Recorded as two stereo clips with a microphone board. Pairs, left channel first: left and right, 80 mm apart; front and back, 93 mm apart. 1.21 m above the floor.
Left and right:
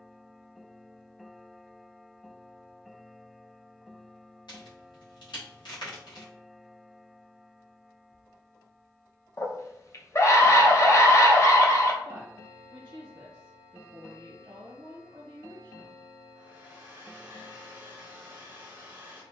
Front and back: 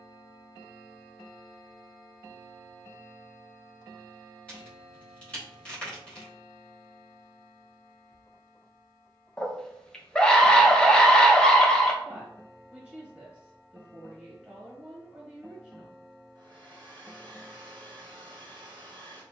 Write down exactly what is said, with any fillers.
But which is this? The forty-eight dollars one or the original?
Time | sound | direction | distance
4.5 | a crack | 75° left | 1.8 m
9.4 | a scream | 75° left | 0.8 m
12.1 | a woman speaking | 100° right | 1.2 m
16.4 | a hair dryer | 155° right | 1.5 m